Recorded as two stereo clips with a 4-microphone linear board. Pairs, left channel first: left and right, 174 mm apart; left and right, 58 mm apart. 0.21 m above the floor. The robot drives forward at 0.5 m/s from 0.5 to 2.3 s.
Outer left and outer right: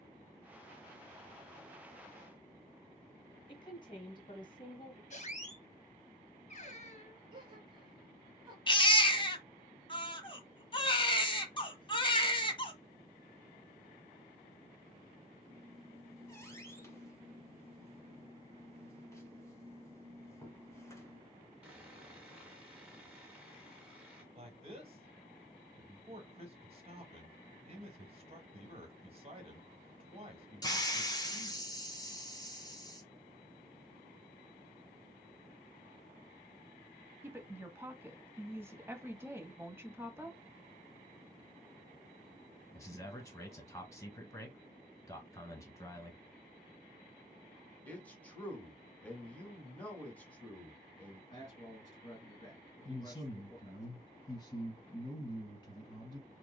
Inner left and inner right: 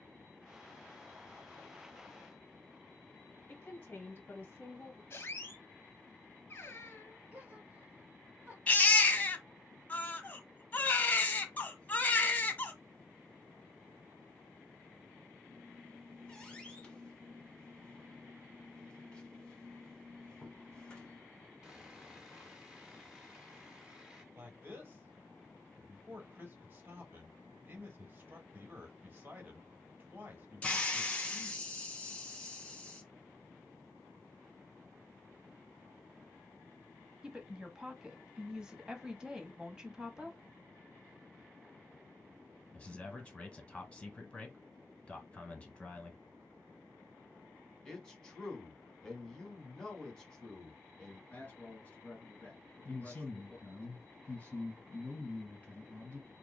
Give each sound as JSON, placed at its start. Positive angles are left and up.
{"t": 3.5, "sound": "a woman speaking", "side_deg": 30, "distance_m": 1.4}
{"t": 5.1, "sound": "a squeak", "side_deg": 45, "distance_m": 1.1}
{"t": 7.3, "sound": "a gasp", "side_deg": -30, "distance_m": 1.8}
{"t": 8.7, "sound": "a baby crying", "side_deg": 30, "distance_m": 0.9}
{"t": 15.5, "sound": "a squeak", "side_deg": 15, "distance_m": 1.3}
{"t": 21.6, "sound": "sawing", "side_deg": -10, "distance_m": 2.0}
{"t": 24.4, "sound": "a man speaking", "side_deg": -35, "distance_m": 1.6}
{"t": 30.6, "sound": "a hiss", "side_deg": 20, "distance_m": 1.1}
{"t": 37.2, "sound": "a woman speaking", "side_deg": -10, "distance_m": 1.1}
{"t": 42.7, "sound": "a man speaking", "side_deg": 20, "distance_m": 1.6}
{"t": 47.9, "sound": "a man speaking", "side_deg": 10, "distance_m": 1.8}
{"t": 51.3, "sound": "a man speaking", "side_deg": 25, "distance_m": 1.9}
{"t": 52.9, "sound": "a man speaking", "side_deg": 25, "distance_m": 2.5}